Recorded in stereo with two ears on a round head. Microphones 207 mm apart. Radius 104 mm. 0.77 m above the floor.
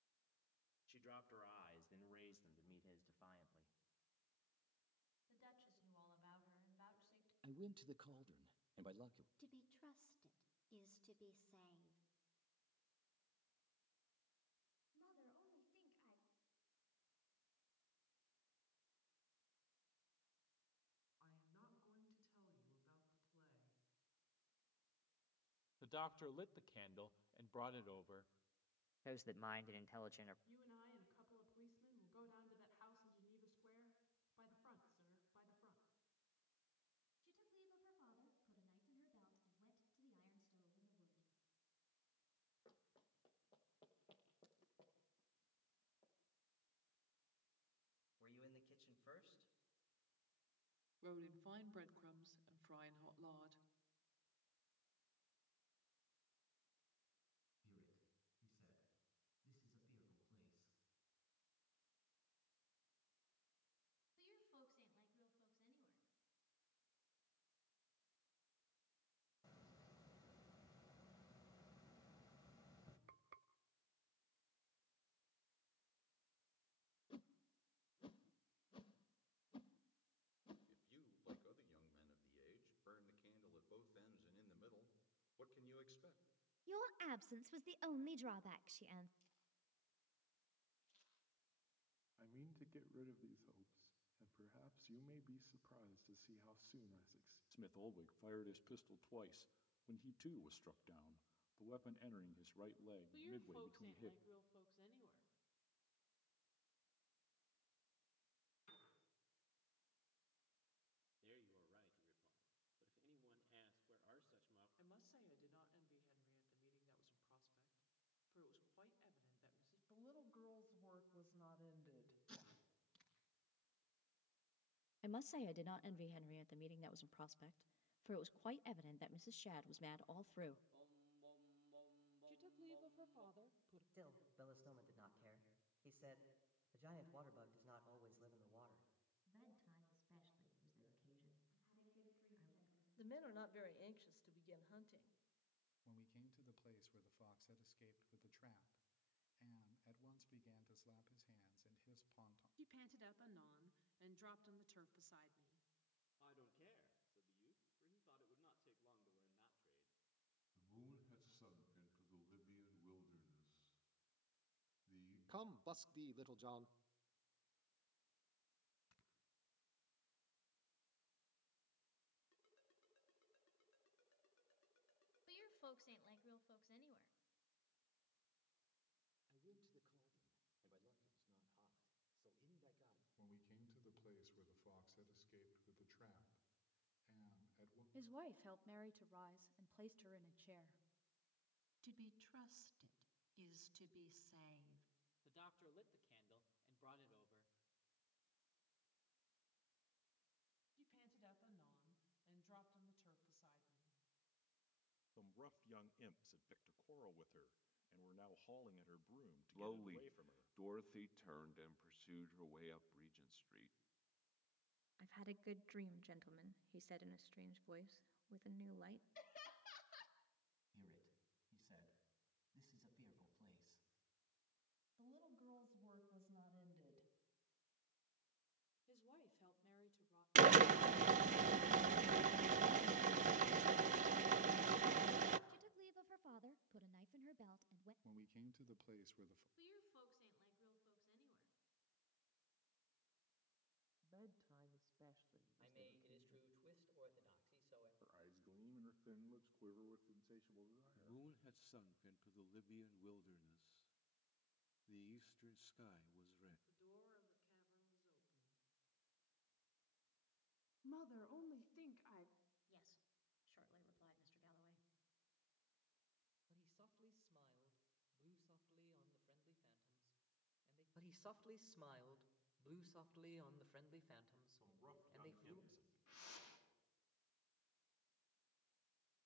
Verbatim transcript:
She dropped her eyes, then raised them to meet his defiantly. The Duchess knew all about her and vouchsafed... I went to the cauldron, and by luck... To be trusted is to be saved. Mother, only think I... I am not going to tell you about the play. The doctor lit the candle and brought it over. Those that mind and intelligent are... You and I and a couple of policemen will go down to that house in Geneva Square. By the front, sir, by the front. She took leave of her father, put a knife in her belt, and went to the iron stove in the wood. Were you in the kitchen first? Rolling fine breadcrumbs and frying hot lard. Hewitt, he said, this is a fearful place. But your folks ain't like real folks anywhere. Burn the candle at both ends and in the middle. What can you expect? Your absence was the only drawback, she answered. I mean to get rid of these hopes, and perhaps you may be surprised to see how soon I succeed. Smith Oldwick fired his pistol twice, when he too was struck down, the weapon entering his right leg but midway folks between hip. Like real folks anywhere. There you are right, he replied. But if anyone asks where are such muffins... I must say I did not envy Henry at the meeting that was in prospect, for it was quite evident that Missus The little girl's work was not ended. I must say I did not envy Henry at the meeting that was in prospect, for it was quite evident that Missus Shadd was mad all through. She took leave of her father, put... Still, Belostoma did not care. He said, a giant water bug does not always live in the water. Valentine especially was their occasion. The men are not very anxious to begin hunting. When we came to the place where the fox had escaped with the trap, Anne at once began to slap his hands and hiss ponton. He panted out the non and dropped on the turf beside me. I don't care, said the youth, for he thought it would not take long to learn that trade. The moon had sunk into the Libyan wilderness. The... Come, busk thee, Little John. But your folks ain't like real folks anywhere. I went to the cauldron, and by luck it was not hot, so in I got. When we came to the place where the fox had escaped with the trap, Anne at once... His wife helped Mary to rise and placed her in a chair. To be trusted is to be saved. The doctor lit the candle and brought it over. He panted out the non and dropped on the turf beside me. Some rough young imps had picked a quarrel with her, and were now hauling at her broom to Slowly, get it away from her. Dorothy turned and pursued her way up Regent Street. I've had a good dream, gentlemen, he said in a strange voice, with a new light. Hear it, he said. This is a fearful place. The little girl's work was not ended. His wife helped Mary to rock. She took leave of her father, put a knife in her belt, and went... When we came to the place where the... Fo but your folks ain't like real folks anywhere. Bedtime especially. I may, it is true, twist orthodoxy, so... It... Her eyes gleam and her thin lips quiver with insatiable desire. The moon had sunk into the Libyan wilderness. The eastern sky was red. The door of the cavern was open. Mother, only think I... Yes, shortly replied Mister Galloway. But he softly smiled, blew softly on the friendly phantoms, and they... But he softly smiled, blew softly on the friendly phantoms, and they flew...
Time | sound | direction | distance
0.9 | a man speaking | 50° left (ahead or behind) | 2.5 m
5.3 | a woman speaking | 85° left | 4.5 m
7.4 | a man speaking | 25° right (ahead or behind) | 0.7 m
9.4 | a woman speaking | 5° left (ahead or behind) | 1.9 m
14.9 | a woman speaking | 70° left (ahead or behind) | 5 m
21.2 | a woman speaking | 85° left | 7.5 m
25.8 | a man speaking | 20° left (ahead or behind) | 0.7 m
29.1 | a man speaking | 15° left (ahead or behind) | 0.6 m
30.5 | a woman speaking | 70° left (ahead or behind) | 3 m
37.2 | a woman speaking | 60° left (ahead or behind) | 7 m
42.6 | running footsteps | 20° left (ahead or behind) | 1.3 m
48.2 | a man speaking | 60° left (ahead or behind) | 3.5 m
51.0 | a woman speaking | 55° right (ahead or behind) | 1.7 m
57.6 | a man speaking | 85° left | 9 m
64.2 | a woman speaking | 40° left (ahead or behind) | 8 m
69.4 | a hiss | 15° left (ahead or behind) | 1.9 m
73.1 | frying | 50° right (ahead or behind) | 0.7 m
77.1 | a whoosh | 25° left (ahead or behind) | 0.5 m
80.7 | a man speaking | 55° left (ahead or behind) | 2.5 m
86.7 | a woman speaking | 35° right (ahead or behind) | 0.5 m
89.2 | a camera shutter | 35° left (ahead or behind) | 9 m
92.2 | a man speaking | 10° right (ahead or behind) | 1.5 m
97.5 | a man speaking | 20° left (ahead or behind) | 0.9 m
103.1 | a woman speaking | 25° left (ahead or behind) | 1.9 m
108.7 | a piano | 30° left (ahead or behind) | 9 m
111.2 | a man speaking | 35° right (ahead or behind) | 1.8 m
114.8 | a woman speaking | 65° left (ahead or behind) | 3 m
119.9 | a woman speaking | 10° left (ahead or behind) | 4.5 m
122.3 | tape being pulled | 5° left (ahead or behind) | 7 m
125.0 | a woman speaking | 30° left (ahead or behind) | 0.6 m
130.7 | singing | 50° right (ahead or behind) | 1.7 m
132.3 | a woman speaking | 25° right (ahead or behind) | 1.6 m
133.9 | a man speaking | 10° right (ahead or behind) | 3 m
139.3 | a woman speaking | centre (ahead or behind) | 10 m
141.5 | a woman speaking | 75° left (ahead or behind) | 8.5 m
143.0 | a woman speaking | 50° left (ahead or behind) | 1.6 m
145.8 | a man speaking | 45° left (ahead or behind) | 1.4 m
152.6 | a woman speaking | 55° right (ahead or behind) | 1.6 m
156.2 | a man speaking | 35° left (ahead or behind) | 1.7 m
160.6 | a man speaking | 20° left (ahead or behind) | 7 m
165.3 | a man speaking | 20° right (ahead or behind) | 0.6 m
168.9 | snoring | 80° left | 3 m
172.3 | a ringtone | 70° left (ahead or behind) | 7 m
175.3 | a woman speaking | 45° left (ahead or behind) | 1.4 m
179.3 | a man speaking | 20° right (ahead or behind) | 3 m
183.2 | a man speaking | 45° left (ahead or behind) | 3 m
187.9 | a woman speaking | 10° right (ahead or behind) | 1.6 m
191.8 | a woman speaking | 65° right (ahead or behind) | 1.7 m
195.2 | a man speaking | 30° left (ahead or behind) | 1.9 m
200.8 | a woman speaking | 25° left (ahead or behind) | 4.5 m
205.2 | a man speaking | 35° left (ahead or behind) | 0.7 m
209.6 | a man speaking | 5° left (ahead or behind) | 0.7 m
215.0 | a woman speaking | 50° right (ahead or behind) | 0.7 m
219.2 | laughter | 40° left (ahead or behind) | 1.2 m
220.7 | a man speaking | 15° right (ahead or behind) | 5.5 m
225.0 | a woman speaking | 25° right (ahead or behind) | 4.5 m
228.9 | a woman speaking | 30° left (ahead or behind) | 2.5 m
230.3 | a drill | 35° right (ahead or behind) | 0.7 m
235.5 | a woman speaking | 35° right (ahead or behind) | 0.5 m
238.0 | a man speaking | 40° right (ahead or behind) | 0.7 m
239.6 | a woman speaking | 60° left (ahead or behind) | 3 m
244.0 | a woman speaking | 15° right (ahead or behind) | 1.2 m
245.6 | a man speaking | 30° right (ahead or behind) | 4 m
248.0 | a man speaking | 20° right (ahead or behind) | 1.2 m
250.9 | a man speaking | 25° left (ahead or behind) | 0.7 m
256.7 | a woman speaking | 70° left (ahead or behind) | 3.5 m
260.8 | a woman speaking | 70° left (ahead or behind) | 1.7 m
262.7 | a woman speaking | 65° left (ahead or behind) | 2.5 m
266.5 | a man speaking | 30° right (ahead or behind) | 3 m
270.9 | a man speaking | 5° right (ahead or behind) | 3 m
274.6 | a man speaking | 10° right (ahead or behind) | 6 m
276.1 | a whoosh | 70° left (ahead or behind) | 8 m